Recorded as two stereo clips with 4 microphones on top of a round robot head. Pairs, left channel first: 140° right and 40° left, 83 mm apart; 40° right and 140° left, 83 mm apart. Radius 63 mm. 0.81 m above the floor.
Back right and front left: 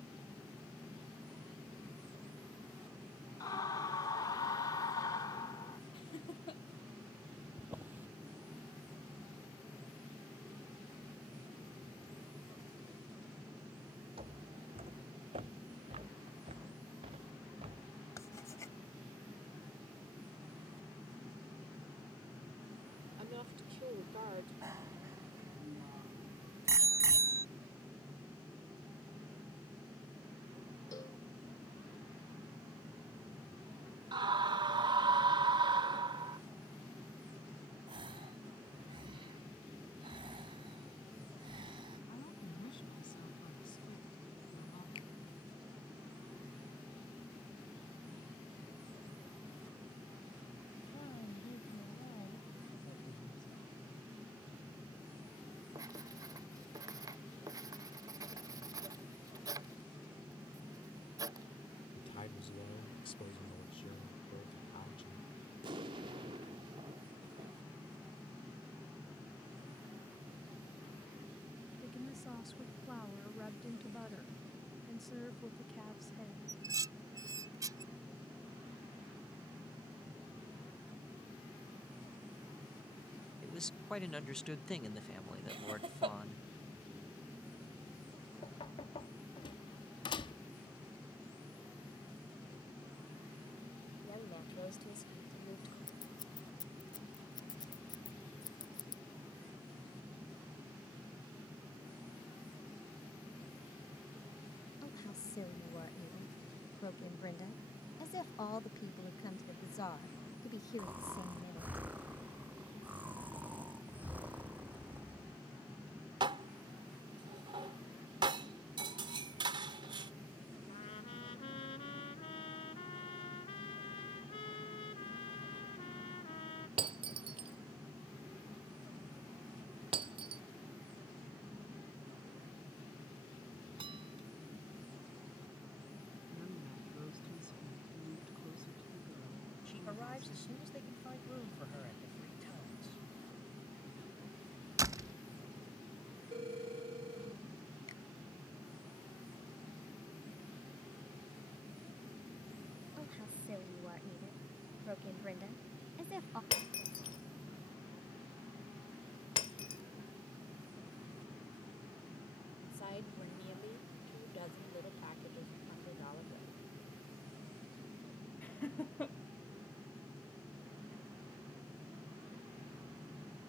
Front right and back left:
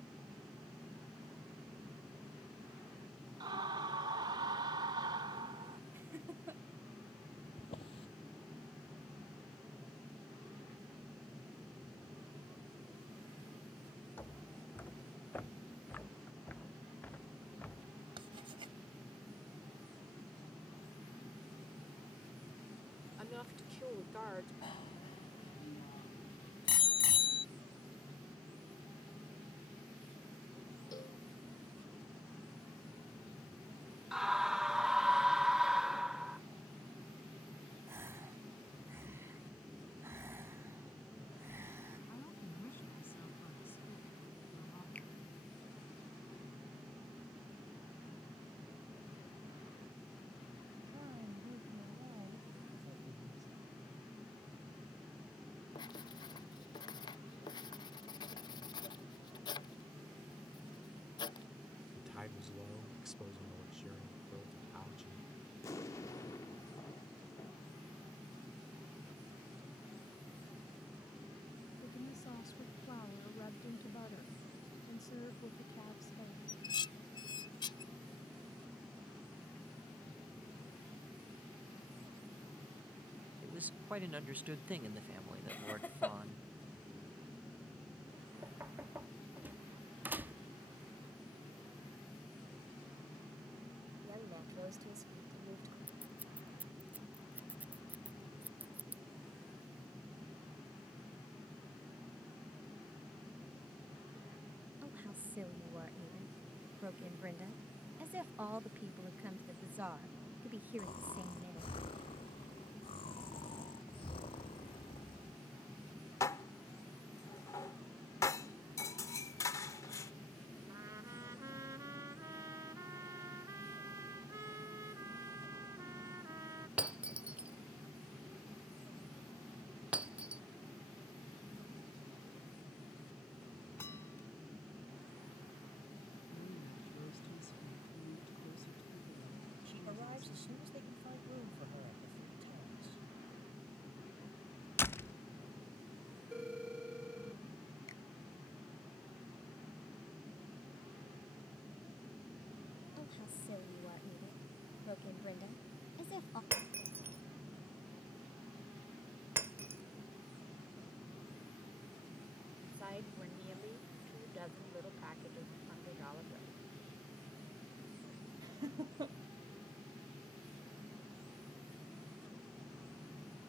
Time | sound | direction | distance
3.4 | a scream | 175° left | ?
5.9 | laughter | 160° right | ?
7.6 | a drawer | 30° right | ?
14.2 | footsteps | 25° left | ?
18.2 | writing | 165° left | ?
23.2 | a woman speaking | 50° left | ?
24.6 | a bicycle bell | 15° right | ?
30.9 | a cowbell | 90° right | ?
34.1 | a scream | 55° left | ?
37.9 | a gasp | 75° left | ?
42.1 | a woman speaking | 110° right | ?
45.0 | a finger snap | 115° right | ?
50.9 | a woman speaking | 175° right | ?
55.8 | writing | 5° right | ?
62.0 | a man speaking | 140° right | ?
65.6 | an explosion | 10° left | ?
71.8 | a woman speaking | 50° right | ?
76.5 | dishes clattering | 10° right | ?
83.4 | a man speaking | 150° left | ?
85.5 | laughter | 25° left | ?
88.4 | knocking | 155° right | ?
94.0 | a woman speaking | 175° right | ?
95.9 | scissors | 155° right | ?
104.8 | a woman speaking | 160° right | ?
110.8 | snoring | 30° right | ?
116.2 | dishes clattering | 10° left | ?
120.7 | a trumpet | 165° right | ?
126.8 | breaking glass | 60° left | ?
133.8 | a bell | 20° left | ?
136.3 | a woman speaking | 35° right | ?
139.7 | a man speaking | 140° left | ?
144.8 | a door slam | 10° left | ?
146.3 | a phone ringing | 60° left | ?
147.9 | a finger snap | 95° right | ?
153.0 | a woman speaking | 30° right | ?
156.5 | breaking glass | 160° right | ?
162.6 | a woman speaking | 145° right | ?
168.4 | laughter | 155° left | ?